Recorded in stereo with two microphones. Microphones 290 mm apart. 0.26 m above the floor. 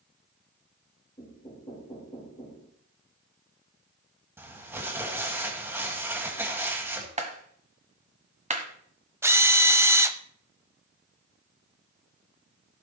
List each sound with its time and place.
1.2 s knocking: 20° left (ahead or behind), 4.5 m
4.4 s crumpling: 10° right (ahead or behind), 1.6 m
7.2 s a clap: 25° right (ahead or behind), 1.3 m
9.2 s a drill: 10° right (ahead or behind), 0.6 m